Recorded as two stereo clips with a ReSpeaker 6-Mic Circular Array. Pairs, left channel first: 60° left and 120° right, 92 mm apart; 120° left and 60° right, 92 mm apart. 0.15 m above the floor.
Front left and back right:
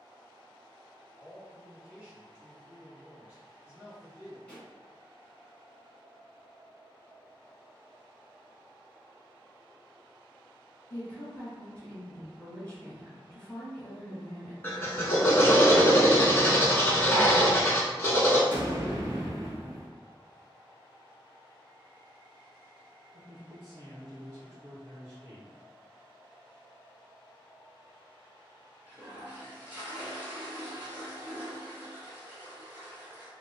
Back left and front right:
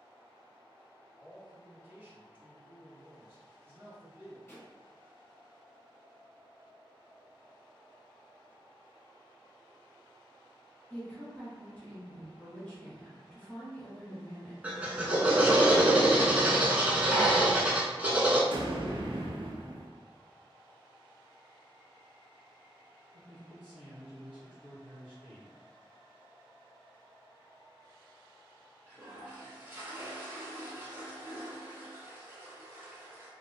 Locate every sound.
1.2 s a man speaking: 65° right, 1.0 m
4.5 s a pop: 130° left, 1.4 m
10.9 s a woman speaking: 95° left, 1.2 m
14.6 s a drill: 10° left, 0.5 m
18.5 s an explosion: 70° right, 0.7 m
23.1 s a man speaking: 115° right, 1.1 m
28.9 s a toilet flushing: 80° right, 0.9 m